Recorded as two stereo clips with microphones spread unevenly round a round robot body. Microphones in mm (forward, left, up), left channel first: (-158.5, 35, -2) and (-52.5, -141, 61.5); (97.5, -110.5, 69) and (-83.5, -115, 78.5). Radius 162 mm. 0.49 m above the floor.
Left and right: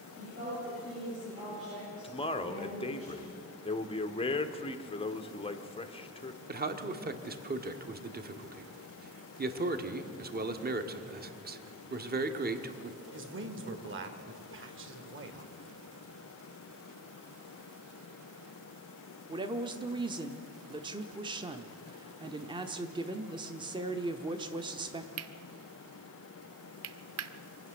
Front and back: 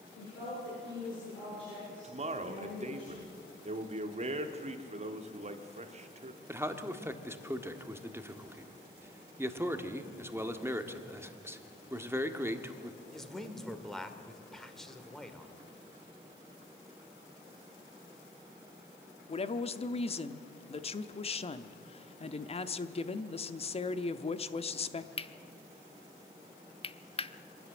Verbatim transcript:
Tomorrow at daybreak, there will be a rare treat for those who like fresh turkey. But how to effect this project was the difficulty. The authority, as well as merits of Essex, was very great. His wings were black with patches of white on them. Whatever was the reason, the truth was shunned, and an answer given, the sincerity of which was suspected.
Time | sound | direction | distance
0.2 | a woman speaking | 20° left | 10 m
2.0 | a man speaking | 140° left | 1.4 m
6.5 | a man speaking | 105° right | 1.7 m
13.1 | a man speaking | 85° right | 2.5 m
19.3 | a woman speaking | 25° left | 0.9 m
25.2 | cutlery clinking | 55° right | 0.9 m